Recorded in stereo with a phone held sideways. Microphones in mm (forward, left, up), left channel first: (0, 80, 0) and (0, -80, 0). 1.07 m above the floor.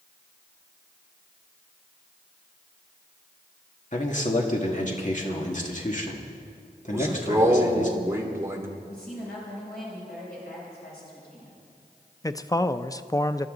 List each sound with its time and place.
3.9 s a man speaking: 50° left (ahead or behind), 2 m
6.9 s a man speaking: 20° right (ahead or behind), 3 m
8.8 s a woman speaking: 80° left, 6.5 m
12.2 s a man speaking: 20° left (ahead or behind), 0.5 m